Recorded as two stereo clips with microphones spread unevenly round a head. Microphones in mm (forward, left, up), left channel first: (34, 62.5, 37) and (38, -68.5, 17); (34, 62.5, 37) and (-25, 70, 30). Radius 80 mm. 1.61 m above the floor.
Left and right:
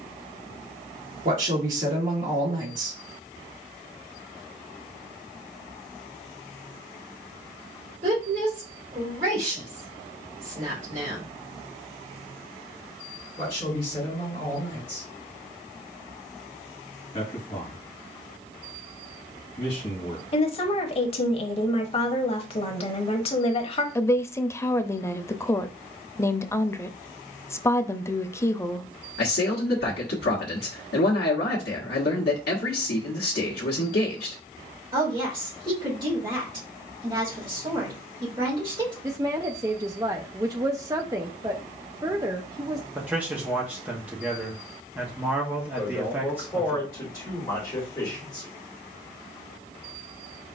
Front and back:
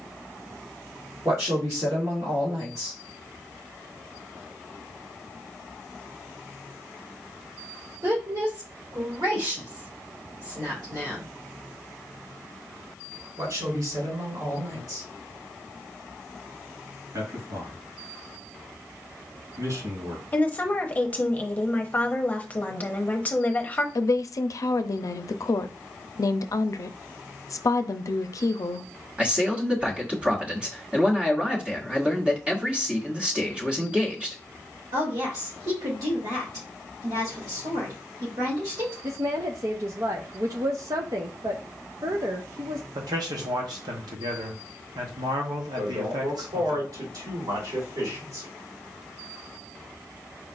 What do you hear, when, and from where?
1.2 s a woman speaking: 130° right, 2 m
8.0 s a woman speaking: 140° right, 2.5 m
13.4 s a woman speaking: 155° left, 3.5 m
17.1 s a man speaking: 150° left, 3 m
20.3 s a woman speaking: 50° left, 0.9 m
23.9 s a woman speaking: 20° left, 0.6 m
29.2 s a man speaking: 105° left, 1.2 m
34.9 s a woman speaking: 150° right, 2.5 m
39.0 s a woman speaking: 160° right, 0.5 m
43.0 s a man speaking: 170° right, 1.0 m
45.8 s a man speaking: 160° left, 2.5 m